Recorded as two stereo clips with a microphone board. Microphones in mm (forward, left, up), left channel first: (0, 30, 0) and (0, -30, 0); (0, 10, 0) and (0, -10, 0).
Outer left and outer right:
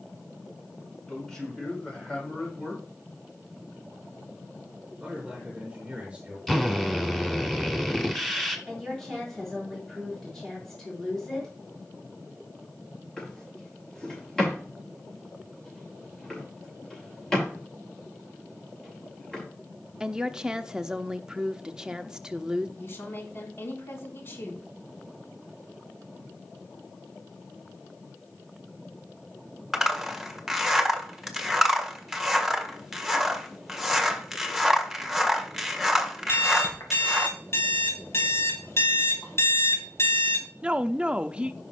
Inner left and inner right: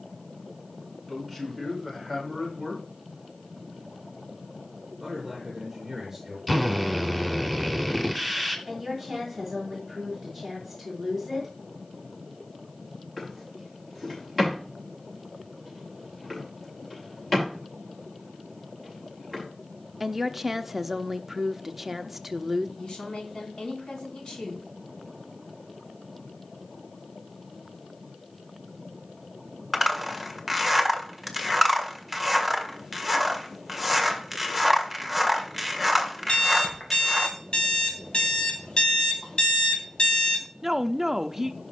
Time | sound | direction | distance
1.1 | a man speaking | 10° left (ahead or behind) | 6.5 m
5.0 | a man speaking | 20° right (ahead or behind) | 6.5 m
6.5 | a drill | 5° left (ahead or behind) | 1.7 m
8.7 | a woman speaking | 5° left (ahead or behind) | 7.5 m
13.2 | a drawer | 15° left (ahead or behind) | 5.5 m
20.0 | a woman speaking | 15° right (ahead or behind) | 0.8 m
22.8 | a woman speaking | 45° left (ahead or behind) | 5 m
29.7 | a zipper | 5° right (ahead or behind) | 1.5 m
36.3 | an alarm clock | 55° left (ahead or behind) | 2.5 m
40.6 | a woman speaking | 20° right (ahead or behind) | 0.7 m